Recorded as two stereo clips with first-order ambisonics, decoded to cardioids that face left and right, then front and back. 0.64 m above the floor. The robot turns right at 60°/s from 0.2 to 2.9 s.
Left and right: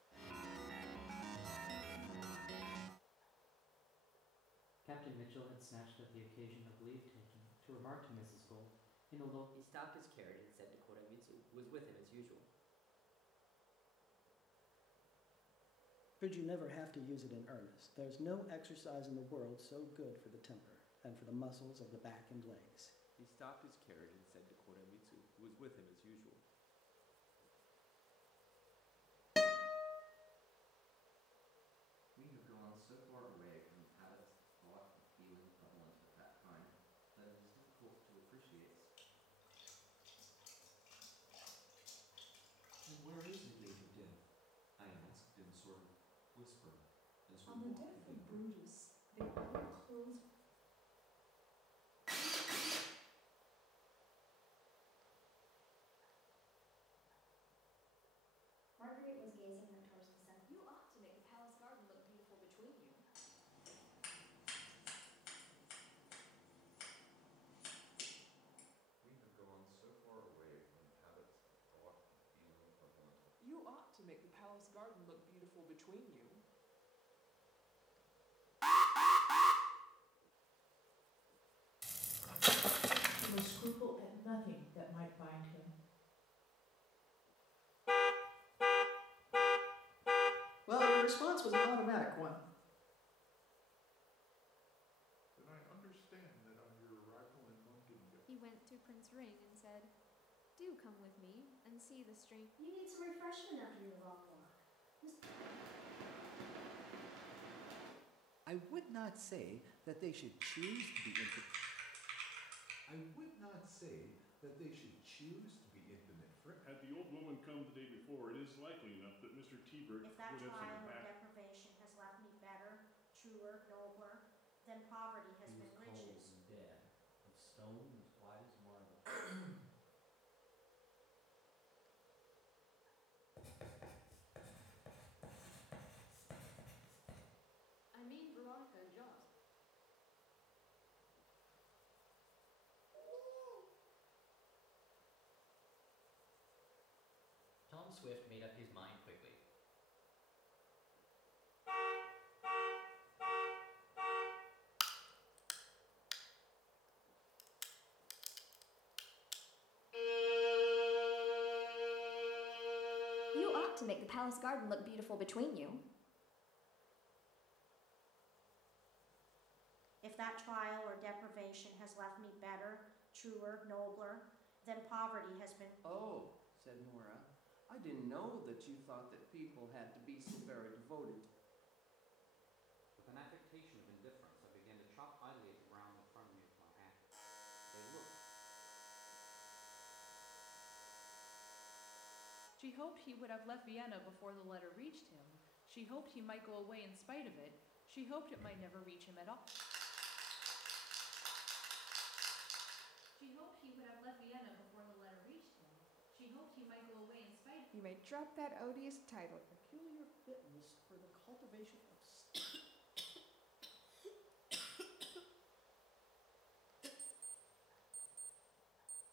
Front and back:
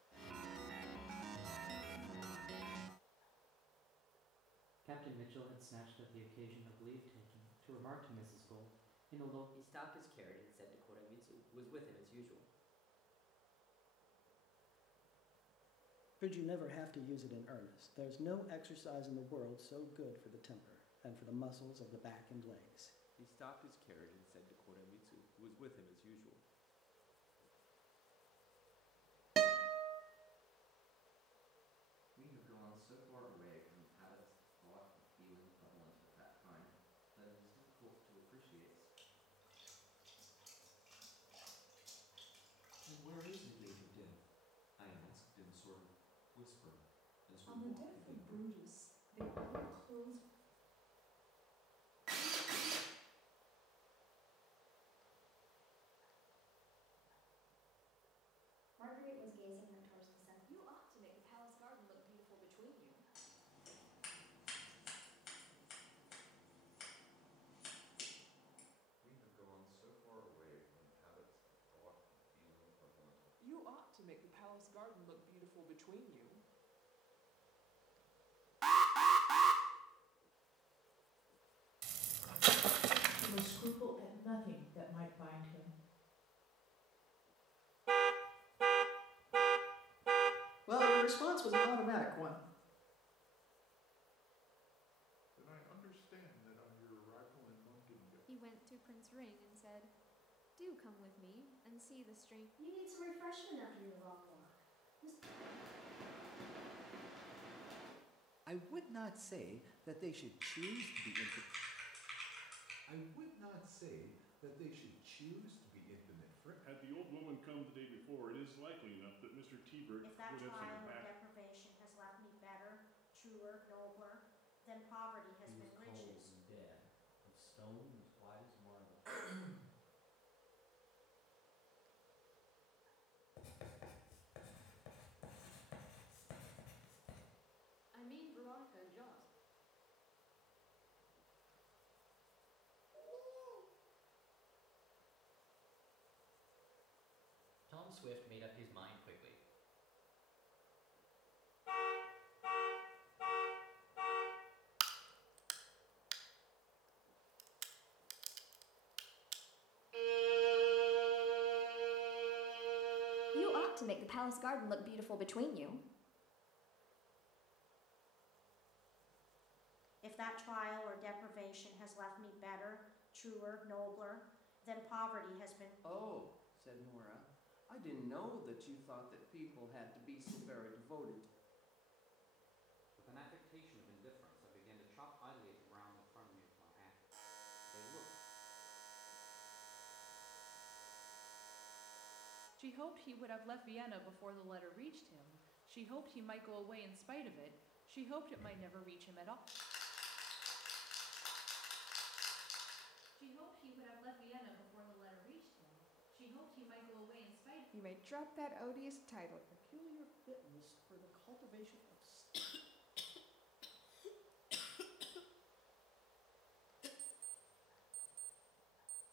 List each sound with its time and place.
4.8 s a man speaking: 140° left, 1.4 m
9.5 s a man speaking: 85° right, 1.8 m
16.2 s a man speaking: 30° left, 0.8 m
23.2 s a man speaking: 45° left, 0.7 m
29.4 s a guitar: 170° left, 0.8 m
32.2 s a man speaking: 105° right, 5.5 m
39.0 s a splash: 100° left, 2.5 m
42.9 s a man speaking: 30° right, 4 m
47.5 s a woman speaking: 125° right, 2.5 m
49.2 s knocking: 85° right, 1.6 m
52.1 s a drill: 165° right, 1.7 m
58.8 s a woman speaking: straight behind, 5 m
60.4 s a woman speaking: 155° left, 2 m
63.1 s scissors: 55° left, 4 m
69.0 s a man speaking: 110° right, 3 m
73.4 s a woman speaking: 160° right, 1.1 m
78.6 s an alarm: 170° right, 0.8 m
81.8 s an explosion: straight behind, 0.5 m
83.1 s a woman speaking: 55° left, 2 m
87.9 s an alarm: 155° left, 0.5 m
90.7 s a woman speaking: 50° left, 1.6 m
95.4 s a man speaking: 25° left, 1.8 m
98.3 s a woman speaking: 85° left, 0.6 m
102.6 s a woman speaking: 120° right, 5 m
105.2 s a pop: 100° right, 5 m
108.5 s a man speaking: 100° right, 0.7 m
110.4 s typing on a keyboard: 90° right, 4.5 m
112.9 s a man speaking: 175° right, 1.7 m
116.6 s a man speaking: 170° left, 1.1 m
120.0 s a woman speaking: 35° right, 1.5 m
125.5 s a man speaking: 15° right, 4 m
129.1 s throat clearing: 115° right, 5.5 m
133.4 s writing: 20° left, 2 m
137.9 s a woman speaking: 85° left, 1.8 m
142.9 s a bird: 100° right, 5 m
147.7 s a man speaking: 150° left, 2 m
151.7 s an alarm: 30° left, 5 m
154.8 s a crack: 165° left, 0.6 m
159.9 s a violin: 145° left, 1.7 m
163.3 s a woman speaking: 45° left, 0.8 m
170.0 s a woman speaking: 55° right, 1.1 m
175.8 s a woman speaking: 70° right, 1.2 m
180.3 s a snare drum: 60° left, 5 m
183.0 s a man speaking: 100° right, 1.2 m
187.1 s a buzzer: 170° left, 0.8 m
192.6 s a woman speaking: 135° left, 0.8 m
198.4 s ticking: 50° right, 2.5 m
203.2 s a woman speaking: 115° right, 6 m
207.7 s a woman speaking: 95° right, 0.7 m
209.5 s a man speaking: 165° right, 1.2 m
212.3 s a cough: 5° right, 1.3 m
217.0 s an alarm clock: 160° right, 0.8 m